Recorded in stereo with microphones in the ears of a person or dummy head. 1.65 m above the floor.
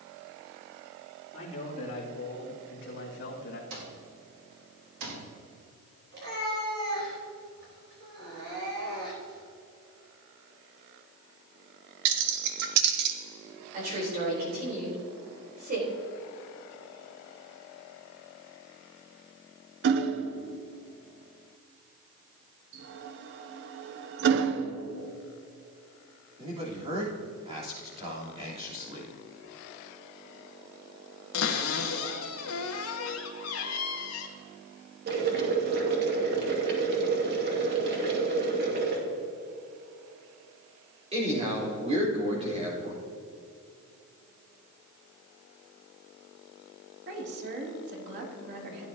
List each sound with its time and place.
1.3 s a man speaking: 45° left (ahead or behind), 3.5 m; by 3.6 s 65° left (ahead or behind), 1.9 m
3.7 s an alarm clock: 75° right (ahead or behind), 3.5 m
6.1 s a cat meowing: 65° right (ahead or behind), 4 m
12.1 s keys jangling: 60° right (ahead or behind), 1.0 m
13.7 s a woman speaking: 45° right (ahead or behind), 4 m
19.8 s hammering: 65° right (ahead or behind), 0.7 m
26.4 s a man speaking: 30° right (ahead or behind), 3.5 m
31.3 s a cupboard door: 85° left, 1.2 m
35.1 s boiling: 60° right (ahead or behind), 2.5 m
41.1 s a man speaking: 30° right (ahead or behind), 4 m
47.1 s a woman speaking: 55° right (ahead or behind), 3 m